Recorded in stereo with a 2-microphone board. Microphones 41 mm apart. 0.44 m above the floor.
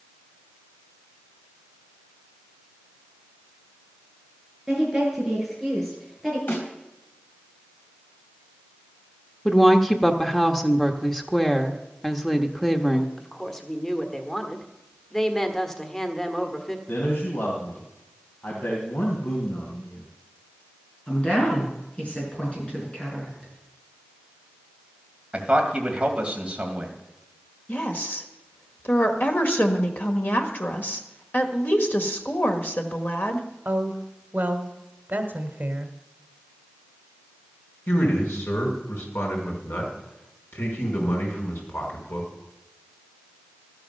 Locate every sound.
4.7 s a woman speaking: 5° right (ahead or behind), 6.5 m; by 6.4 s 10° left (ahead or behind), 7.5 m
6.5 s a snare drum: 65° left (ahead or behind), 2.5 m
9.4 s a woman speaking: 10° left (ahead or behind), 1.0 m
13.2 s a woman speaking: 10° left (ahead or behind), 1.3 m
16.9 s a man speaking: 70° left (ahead or behind), 2.5 m
21.1 s a woman speaking: 30° left (ahead or behind), 7 m
25.3 s a man speaking: 25° right (ahead or behind), 2.5 m
27.7 s a woman speaking: 50° left (ahead or behind), 1.5 m
33.6 s a woman speaking: 50° right (ahead or behind), 1.4 m
37.9 s a man speaking: 80° left, 4.5 m